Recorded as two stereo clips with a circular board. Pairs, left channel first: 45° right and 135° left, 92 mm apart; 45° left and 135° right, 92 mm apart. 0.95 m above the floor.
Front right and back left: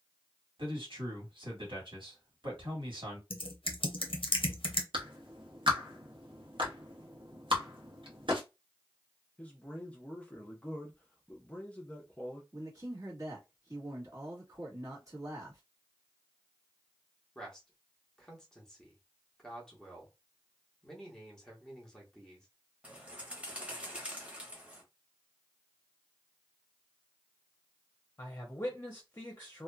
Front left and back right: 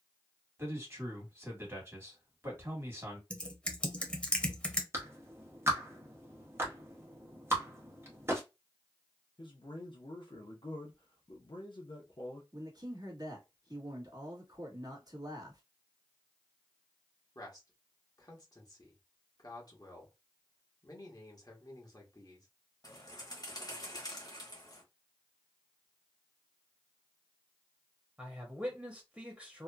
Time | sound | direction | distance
0.6 | a man speaking | 165° left | 1.6 m
3.3 | typing on a keyboard | 30° right | 0.6 m
4.9 | a clap | 165° left | 0.9 m
9.4 | a man speaking | 30° left | 0.7 m
12.5 | a man speaking | 175° right | 1.4 m
17.4 | a man speaking | 35° left | 1.1 m
22.8 | a bird | 65° left | 0.9 m
28.2 | a man speaking | 75° right | 0.8 m